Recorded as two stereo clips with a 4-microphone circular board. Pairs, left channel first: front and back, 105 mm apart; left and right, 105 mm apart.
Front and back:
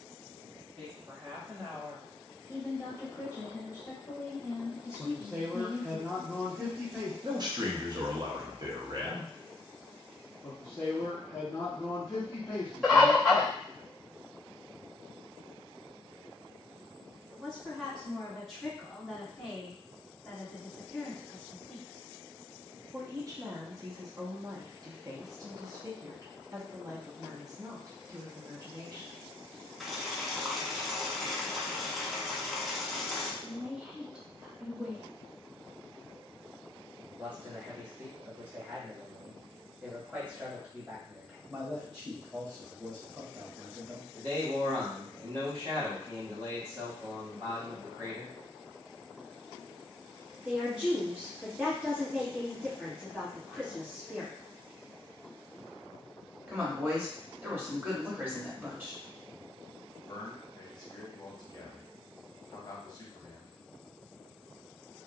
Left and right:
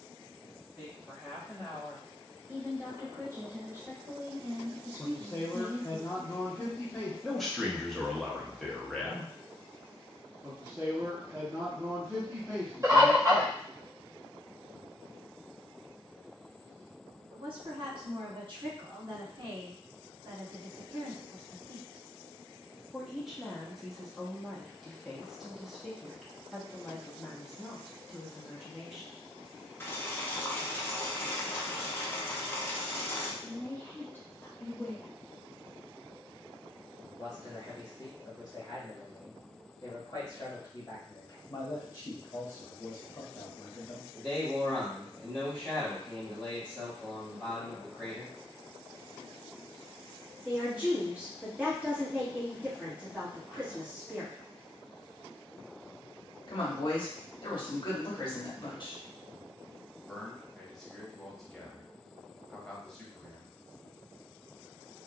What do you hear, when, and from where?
0.8 s a woman speaking: 155° right, 1.4 m; by 2.1 s 125° left, 1.2 m
2.5 s a woman speaking: 40° right, 1.3 m
5.0 s a man speaking: 115° left, 0.7 m
7.2 s a man speaking: straight behind, 0.6 m
10.4 s a man speaking: 45° right, 0.9 m
12.8 s a bird: 90° right, 1.2 m
17.3 s a woman speaking: 90° right, 1.7 m
22.9 s a woman speaking: 175° right, 0.9 m
29.8 s boiling: 95° left, 0.6 m
33.4 s a woman speaking: 120° left, 0.6 m
37.2 s a man speaking: 115° left, 1.3 m
41.5 s a man speaking: 125° left, 1.2 m
44.1 s a man speaking: 165° right, 1.4 m
50.5 s a woman speaking: 135° right, 1.1 m
56.5 s a woman speaking: 115° left, 1.1 m
60.1 s a man speaking: 5° left, 1.0 m